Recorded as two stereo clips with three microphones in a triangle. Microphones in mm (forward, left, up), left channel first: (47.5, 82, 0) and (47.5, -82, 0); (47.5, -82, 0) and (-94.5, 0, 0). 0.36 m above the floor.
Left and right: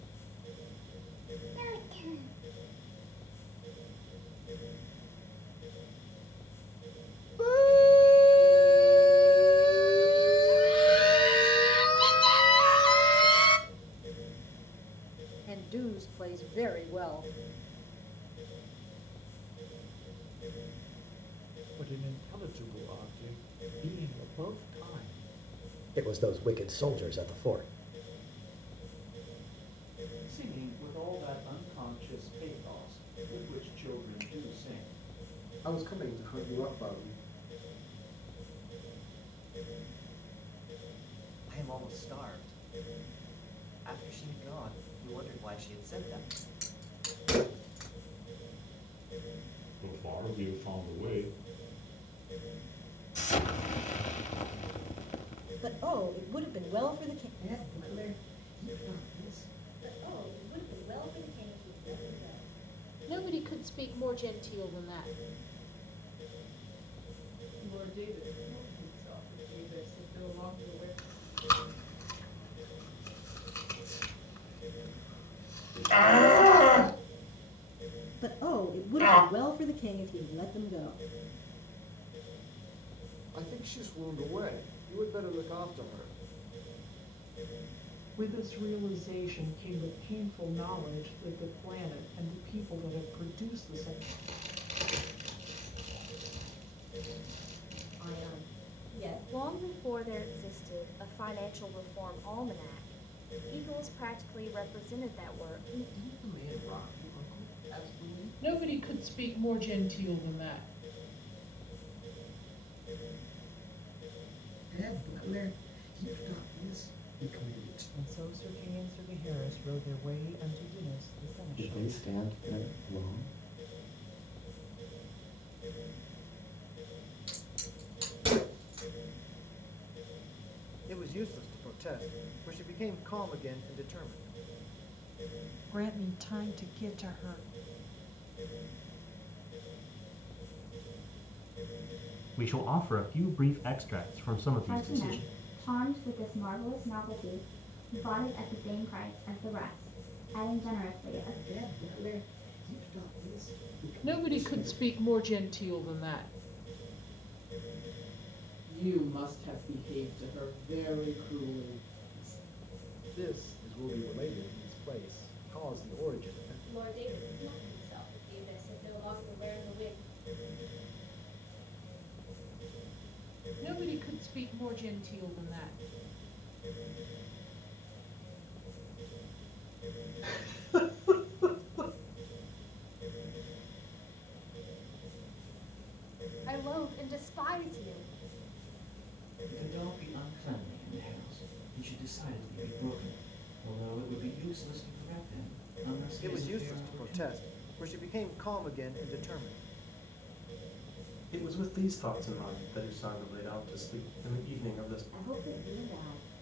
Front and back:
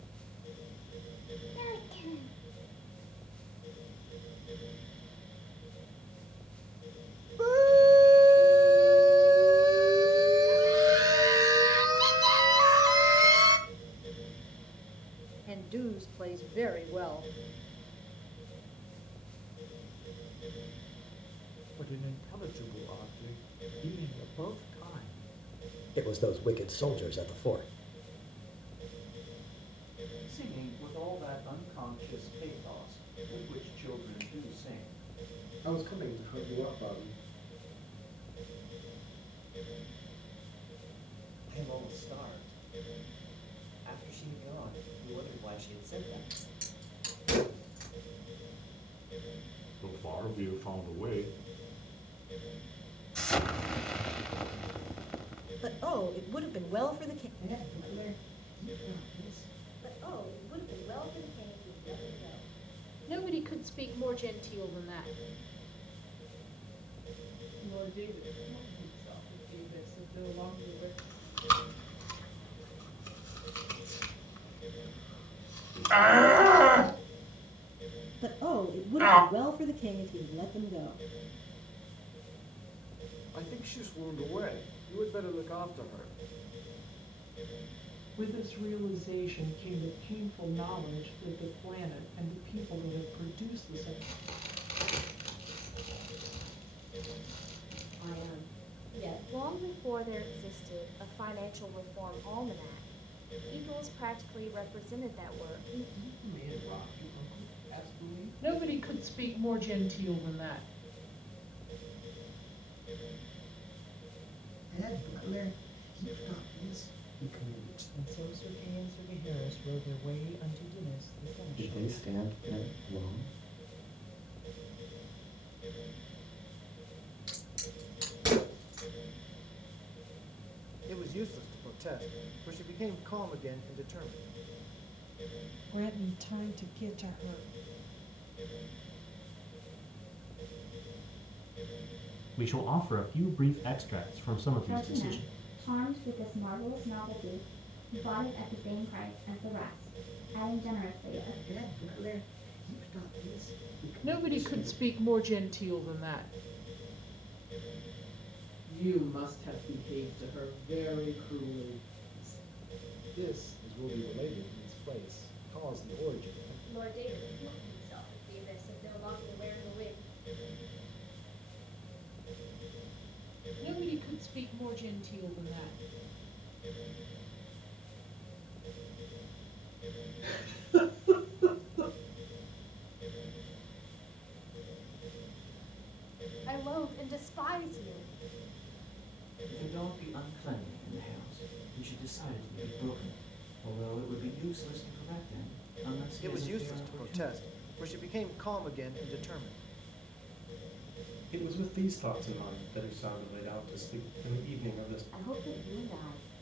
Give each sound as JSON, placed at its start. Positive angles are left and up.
{"t": 1.6, "sound": "a child speaking", "azimuth_deg": -65, "distance_m": 0.7}
{"t": 7.4, "sound": "a scream", "azimuth_deg": 110, "distance_m": 0.9}
{"t": 15.5, "sound": "a woman speaking", "azimuth_deg": 80, "distance_m": 0.9}
{"t": 21.8, "sound": "a man speaking", "azimuth_deg": -75, "distance_m": 1.0}
{"t": 26.0, "sound": "a man speaking", "azimuth_deg": -50, "distance_m": 0.9}
{"t": 30.3, "sound": "a man speaking", "azimuth_deg": -140, "distance_m": 7.0}
{"t": 34.2, "sound": "a finger snap", "azimuth_deg": -55, "distance_m": 1.1}
{"t": 35.6, "sound": "a man speaking", "azimuth_deg": 155, "distance_m": 4.5}
{"t": 41.5, "sound": "a man speaking", "azimuth_deg": 175, "distance_m": 2.0}
{"t": 46.3, "sound": "a crack", "azimuth_deg": -175, "distance_m": 5.5}
{"t": 49.8, "sound": "a man speaking", "azimuth_deg": -110, "distance_m": 3.5}
{"t": 53.1, "sound": "an explosion", "azimuth_deg": 55, "distance_m": 0.7}
{"t": 55.6, "sound": "a woman speaking", "azimuth_deg": -120, "distance_m": 1.3}
{"t": 57.4, "sound": "a man speaking", "azimuth_deg": -160, "distance_m": 3.0}
{"t": 59.8, "sound": "a woman speaking", "azimuth_deg": -105, "distance_m": 4.5}
{"t": 63.1, "sound": "a woman speaking", "azimuth_deg": 45, "distance_m": 1.1}
{"t": 67.6, "sound": "a woman speaking", "azimuth_deg": -150, "distance_m": 6.5}
{"t": 71.0, "sound": "chewing", "azimuth_deg": 35, "distance_m": 1.7}
{"t": 75.9, "sound": "a shout", "azimuth_deg": 75, "distance_m": 1.7}
{"t": 78.2, "sound": "a woman speaking", "azimuth_deg": 115, "distance_m": 2.5}
{"t": 83.3, "sound": "a man speaking", "azimuth_deg": -95, "distance_m": 1.3}
{"t": 88.2, "sound": "a woman speaking", "azimuth_deg": -155, "distance_m": 3.5}
{"t": 94.0, "sound": "a crack", "azimuth_deg": -75, "distance_m": 2.0}
{"t": 98.0, "sound": "a man speaking", "azimuth_deg": -170, "distance_m": 4.5}
{"t": 99.3, "sound": "a woman speaking", "azimuth_deg": 130, "distance_m": 1.0}
{"t": 105.9, "sound": "a man speaking", "azimuth_deg": 145, "distance_m": 3.5}
{"t": 108.4, "sound": "a woman speaking", "azimuth_deg": 80, "distance_m": 2.0}
{"t": 114.7, "sound": "a man speaking", "azimuth_deg": -100, "distance_m": 4.0}
{"t": 117.9, "sound": "a woman speaking", "azimuth_deg": -25, "distance_m": 1.0}
{"t": 121.6, "sound": "a man speaking", "azimuth_deg": 130, "distance_m": 3.0}
{"t": 127.3, "sound": "a crack", "azimuth_deg": -145, "distance_m": 5.5}
{"t": 130.9, "sound": "a man speaking", "azimuth_deg": 140, "distance_m": 0.8}
{"t": 135.7, "sound": "a woman speaking", "azimuth_deg": -175, "distance_m": 1.6}
{"t": 142.4, "sound": "a man speaking", "azimuth_deg": 25, "distance_m": 1.1}
{"t": 144.6, "sound": "a woman speaking", "azimuth_deg": 160, "distance_m": 2.5}
{"t": 151.4, "sound": "a man speaking", "azimuth_deg": -130, "distance_m": 6.5}
{"t": 154.0, "sound": "a woman speaking", "azimuth_deg": 110, "distance_m": 0.9}
{"t": 158.7, "sound": "a woman speaking", "azimuth_deg": -140, "distance_m": 4.0}
{"t": 163.1, "sound": "a man speaking", "azimuth_deg": 160, "distance_m": 1.0}
{"t": 166.7, "sound": "a woman speaking", "azimuth_deg": -140, "distance_m": 4.0}
{"t": 173.6, "sound": "a woman speaking", "azimuth_deg": -170, "distance_m": 2.5}
{"t": 180.2, "sound": "a giggle", "azimuth_deg": 155, "distance_m": 5.0}
{"t": 186.5, "sound": "a woman speaking", "azimuth_deg": 30, "distance_m": 1.2}
{"t": 189.5, "sound": "a man speaking", "azimuth_deg": -105, "distance_m": 4.5}
{"t": 196.2, "sound": "a man speaking", "azimuth_deg": 55, "distance_m": 0.8}
{"t": 201.3, "sound": "a man speaking", "azimuth_deg": 155, "distance_m": 4.0}
{"t": 205.1, "sound": "a woman speaking", "azimuth_deg": -120, "distance_m": 2.0}